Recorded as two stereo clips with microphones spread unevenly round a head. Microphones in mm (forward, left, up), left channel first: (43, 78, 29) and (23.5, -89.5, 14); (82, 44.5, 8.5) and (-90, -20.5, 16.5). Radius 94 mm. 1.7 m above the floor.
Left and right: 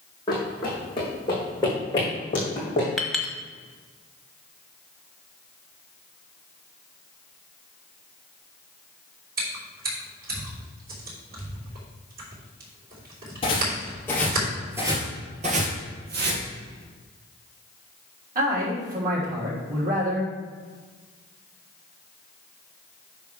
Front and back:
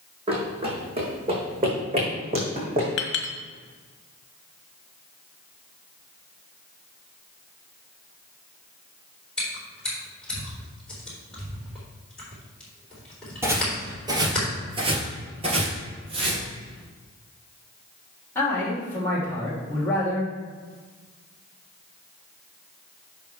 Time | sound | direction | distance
0.3 | running footsteps | 145° left | 3.5 m
3.0 | a clink | 5° right | 1.4 m
9.4 | chewing | 65° right | 3.5 m
13.4 | footsteps | 130° left | 2.5 m
18.4 | a man speaking | 60° right | 3.5 m